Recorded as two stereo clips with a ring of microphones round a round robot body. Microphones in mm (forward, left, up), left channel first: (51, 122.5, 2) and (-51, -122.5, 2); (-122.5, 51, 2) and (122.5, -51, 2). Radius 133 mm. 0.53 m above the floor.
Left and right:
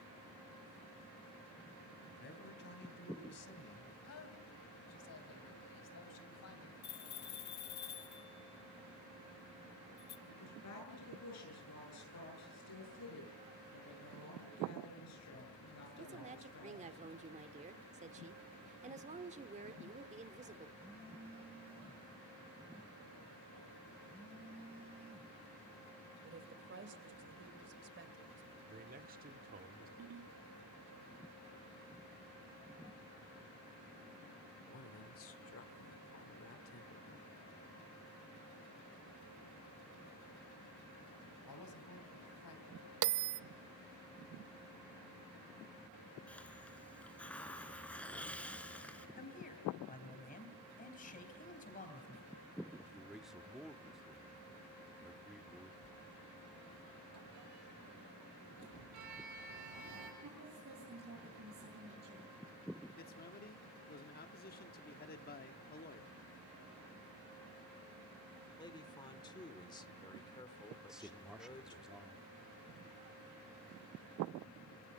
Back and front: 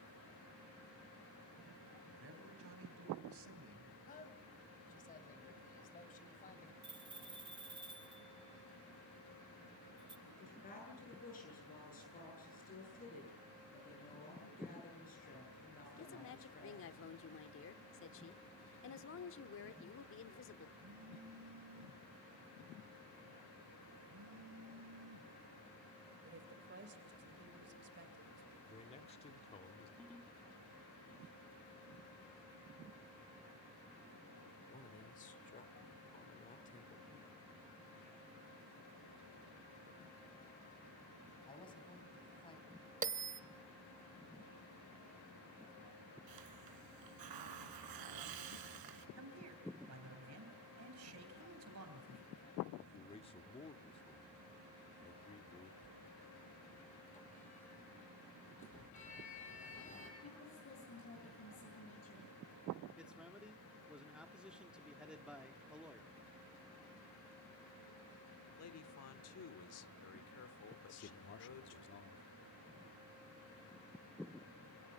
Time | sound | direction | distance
2.1 | a man speaking | 20° left | 3.5 m
4.1 | a man speaking | 95° left | 3 m
6.8 | a bell | 40° left | 1.3 m
10.3 | a woman speaking | 95° left | 9.5 m
16.0 | a woman speaking | 170° right | 1.2 m
20.8 | a phone buzzing | 15° right | 4.5 m
26.2 | a woman speaking | 70° right | 3 m
28.6 | a man speaking | 150° right | 1.5 m
30.0 | a ringtone | 120° right | 0.7 m
34.7 | a man speaking | 100° left | 1.6 m
41.5 | a man speaking | 85° left | 4.5 m
43.0 | a bell | 85° right | 0.7 m
46.3 | a hiss | 20° right | 2 m
49.2 | a man speaking | 5° left | 4 m
52.8 | a man speaking | 160° left | 0.7 m
55.8 | a sliding door | 140° right | 6 m
60.2 | a woman speaking | 165° right | 10 m
63.0 | a man speaking | 60° left | 1.0 m
68.6 | a man speaking | 140° left | 1.2 m
70.8 | a man speaking | 160° left | 0.9 m